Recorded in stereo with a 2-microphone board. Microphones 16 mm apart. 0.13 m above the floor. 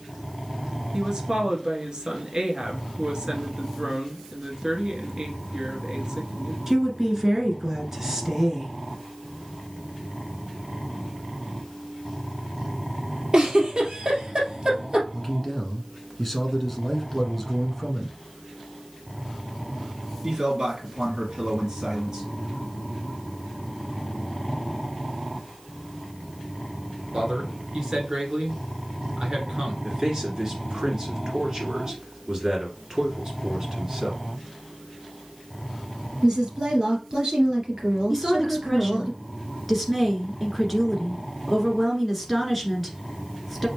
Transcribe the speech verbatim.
He was followed by his son Ahab, who ascended the throne in the thirty and eighth year of Asa' kingdom. You would be very glad to stay. Looking down, he saw that his lifeblood was going from it. He fell back upon her pillow in silence. Father, he said gravely, I have come. The face of this prince of torturers was that of Teufelsbürst himself. Missus Blaylock, blushing like a girl, he saw an expression, dismay, incredulity, overwhelming astonishment. St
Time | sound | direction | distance
0.9 | a woman speaking | 50° right (ahead or behind) | 1.6 m
6.7 | a woman speaking | 25° right (ahead or behind) | 1.4 m
13.3 | a giggle | 55° right (ahead or behind) | 1.7 m
15.1 | a man speaking | 5° left (ahead or behind) | 1.1 m
20.2 | a man speaking | 35° right (ahead or behind) | 2.5 m
27.1 | a man speaking | 45° right (ahead or behind) | 1.9 m
29.8 | a man speaking | 40° right (ahead or behind) | 2 m
36.2 | a woman speaking | 55° right (ahead or behind) | 2 m
38.1 | a woman speaking | 5° right (ahead or behind) | 1.7 m